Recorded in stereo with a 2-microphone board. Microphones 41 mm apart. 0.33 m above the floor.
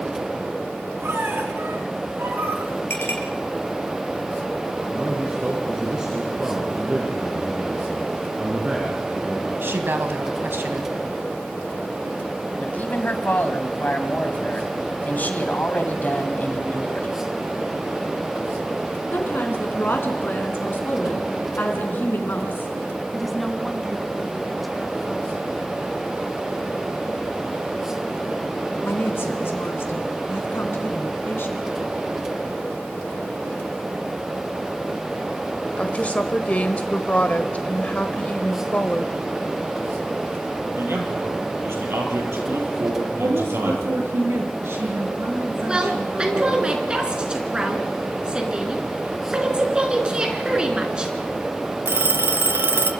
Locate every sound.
1.0 s a squeak: 65° right (ahead or behind), 3 m
2.9 s a clink: 70° left (ahead or behind), 5 m
4.9 s a man speaking: 20° right (ahead or behind), 4 m
9.6 s a woman speaking: 60° right (ahead or behind), 2.5 m
12.6 s a man speaking: 45° left (ahead or behind), 2.5 m
19.1 s a woman speaking: 50° left (ahead or behind), 4 m
23.1 s a woman speaking: centre (ahead or behind), 2.5 m
28.8 s a woman speaking: 65° left (ahead or behind), 4 m
35.8 s a woman speaking: 35° left (ahead or behind), 1.0 m
40.7 s a man speaking: 75° right (ahead or behind), 7 m
43.2 s a woman speaking: 80° right, 6 m
45.7 s a woman speaking: 25° right (ahead or behind), 4 m
51.9 s a phone ringing: 65° right (ahead or behind), 1.4 m